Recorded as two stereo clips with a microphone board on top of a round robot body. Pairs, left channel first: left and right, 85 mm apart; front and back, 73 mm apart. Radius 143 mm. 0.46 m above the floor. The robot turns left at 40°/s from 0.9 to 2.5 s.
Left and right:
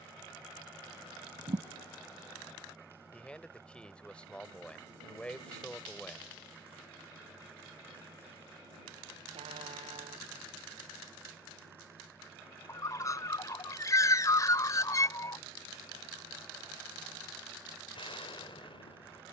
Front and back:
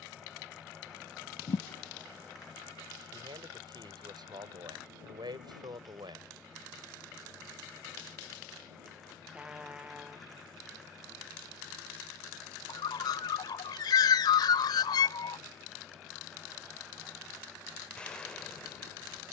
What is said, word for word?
He handed the key to a small boy and waved Philip away.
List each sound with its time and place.
1.5 s a thud: 35° right; by 1.6 s 40° right
3.1 s a man speaking: 170° left
9.3 s a trumpet: 105° right
12.7 s a bird: 35° left
17.9 s an explosion: 75° left